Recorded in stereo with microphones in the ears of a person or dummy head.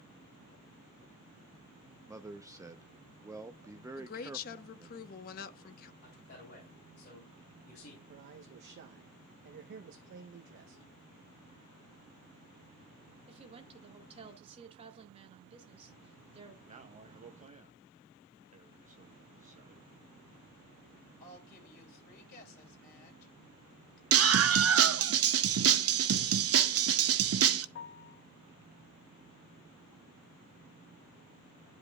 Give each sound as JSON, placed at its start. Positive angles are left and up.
{"t": 2.1, "sound": "a man speaking", "side_deg": -10, "distance_m": 0.6}
{"t": 4.0, "sound": "a woman speaking", "side_deg": 45, "distance_m": 0.7}
{"t": 6.0, "sound": "a man speaking", "side_deg": 55, "distance_m": 3.0}
{"t": 8.1, "sound": "a man speaking", "side_deg": -50, "distance_m": 0.7}
{"t": 13.3, "sound": "a woman speaking", "side_deg": -30, "distance_m": 1.5}
{"t": 16.7, "sound": "a man speaking", "side_deg": -35, "distance_m": 0.9}
{"t": 21.2, "sound": "a woman speaking", "side_deg": 50, "distance_m": 2.5}
{"t": 24.1, "sound": "a scream", "side_deg": -65, "distance_m": 0.7}
{"t": 27.8, "sound": "a piano", "side_deg": 55, "distance_m": 0.9}